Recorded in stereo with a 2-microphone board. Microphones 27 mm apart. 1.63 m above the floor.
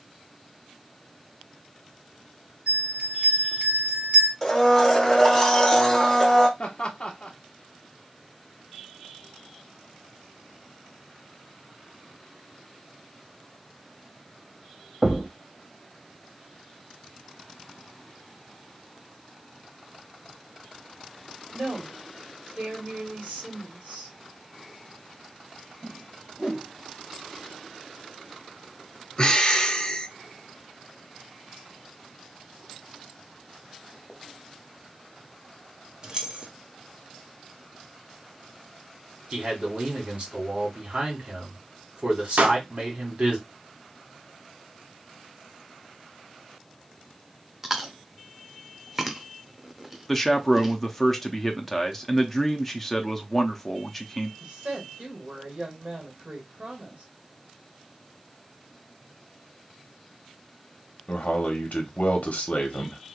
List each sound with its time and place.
2.7 s a bell: 65° right (ahead or behind), 2 m
4.4 s a blender: 15° left (ahead or behind), 0.9 m
6.6 s laughter: 40° left (ahead or behind), 0.8 m
15.0 s a thud: 15° right (ahead or behind), 1.0 m
21.5 s a woman speaking: 75° right (ahead or behind), 2.5 m
25.8 s a whoosh: 25° right (ahead or behind), 1.5 m
29.2 s breathing: 30° left (ahead or behind), 0.7 m
36.0 s keys jangling: 30° right (ahead or behind), 0.7 m
39.3 s a man speaking: 55° right (ahead or behind), 1.9 m
42.4 s a pop: 80° right, 0.6 m
47.6 s chewing: 10° right (ahead or behind), 0.6 m
50.1 s a man speaking: 5° left (ahead or behind), 0.6 m
54.4 s a woman speaking: 55° right (ahead or behind), 1.8 m
61.1 s a man speaking: 70° left (ahead or behind), 0.8 m